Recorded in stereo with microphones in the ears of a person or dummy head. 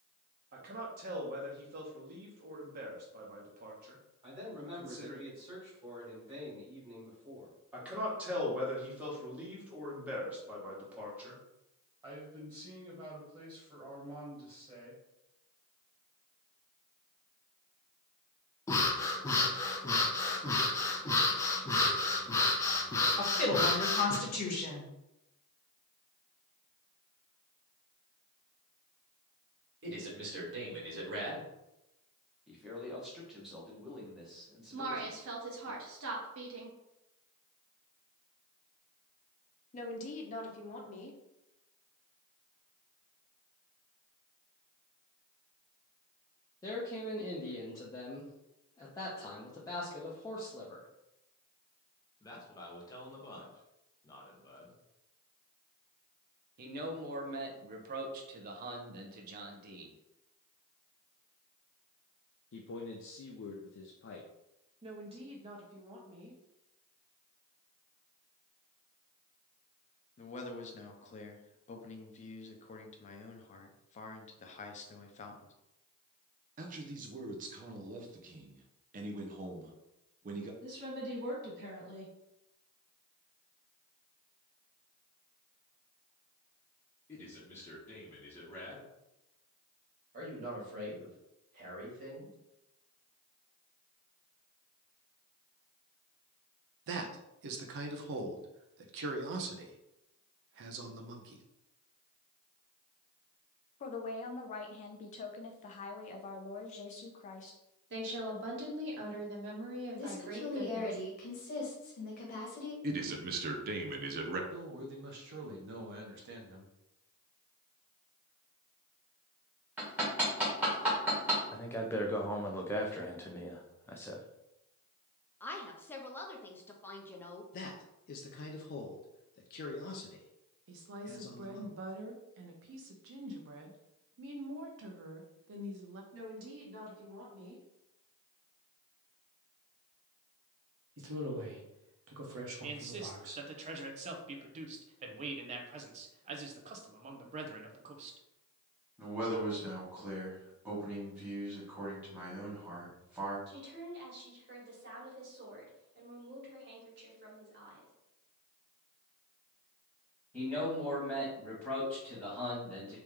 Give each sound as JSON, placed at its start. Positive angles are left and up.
{"t": 0.5, "sound": "a man speaking", "side_deg": -50, "distance_m": 1.0}
{"t": 4.2, "sound": "a man speaking", "side_deg": -30, "distance_m": 1.6}
{"t": 7.7, "sound": "a man speaking", "side_deg": -5, "distance_m": 1.4}
{"t": 12.0, "sound": "a man speaking", "side_deg": -25, "distance_m": 1.7}
{"t": 18.7, "sound": "breathing", "side_deg": 20, "distance_m": 0.6}
{"t": 23.2, "sound": "a woman speaking", "side_deg": 40, "distance_m": 1.1}
{"t": 29.8, "sound": "a man speaking", "side_deg": -60, "distance_m": 1.8}
{"t": 32.5, "sound": "a man speaking", "side_deg": -5, "distance_m": 0.9}
{"t": 34.7, "sound": "a woman speaking", "side_deg": -70, "distance_m": 1.0}
{"t": 39.7, "sound": "a woman speaking", "side_deg": 45, "distance_m": 0.9}
{"t": 46.6, "sound": "a man speaking", "side_deg": 25, "distance_m": 0.7}
{"t": 52.2, "sound": "a man speaking", "side_deg": 25, "distance_m": 1.2}
{"t": 56.6, "sound": "a man speaking", "side_deg": -50, "distance_m": 0.8}
{"t": 62.5, "sound": "a man speaking", "side_deg": 65, "distance_m": 0.5}
{"t": 64.8, "sound": "a woman speaking", "side_deg": -30, "distance_m": 0.9}
{"t": 70.2, "sound": "a man speaking", "side_deg": 45, "distance_m": 0.7}
{"t": 76.6, "sound": "a man speaking", "side_deg": -40, "distance_m": 0.8}
{"t": 80.6, "sound": "a woman speaking", "side_deg": -60, "distance_m": 2.0}
{"t": 87.1, "sound": "a man speaking", "side_deg": 15, "distance_m": 1.1}
{"t": 90.1, "sound": "a man speaking", "side_deg": -45, "distance_m": 1.6}
{"t": 96.9, "sound": "a man speaking", "side_deg": -65, "distance_m": 0.6}
{"t": 103.8, "sound": "a woman speaking", "side_deg": 30, "distance_m": 0.6}
{"t": 107.9, "sound": "a woman speaking", "side_deg": -60, "distance_m": 1.6}
{"t": 110.0, "sound": "a woman speaking", "side_deg": 45, "distance_m": 1.2}
{"t": 112.8, "sound": "a man speaking", "side_deg": -45, "distance_m": 0.8}
{"t": 114.5, "sound": "a man speaking", "side_deg": -65, "distance_m": 0.8}
{"t": 119.8, "sound": "hammering", "side_deg": -10, "distance_m": 1.3}
{"t": 121.5, "sound": "a man speaking", "side_deg": 10, "distance_m": 0.5}
{"t": 125.4, "sound": "a woman speaking", "side_deg": 20, "distance_m": 0.6}
{"t": 127.5, "sound": "a man speaking", "side_deg": 50, "distance_m": 0.5}
{"t": 130.7, "sound": "a woman speaking", "side_deg": -70, "distance_m": 0.7}
{"t": 136.1, "sound": "a woman speaking", "side_deg": -75, "distance_m": 1.8}
{"t": 141.0, "sound": "a man speaking", "side_deg": -70, "distance_m": 1.0}
{"t": 142.6, "sound": "a man speaking", "side_deg": -35, "distance_m": 0.7}
{"t": 149.0, "sound": "a man speaking", "side_deg": -10, "distance_m": 1.5}
{"t": 153.5, "sound": "a woman speaking", "side_deg": -60, "distance_m": 1.7}
{"t": 160.3, "sound": "a man speaking", "side_deg": -5, "distance_m": 1.4}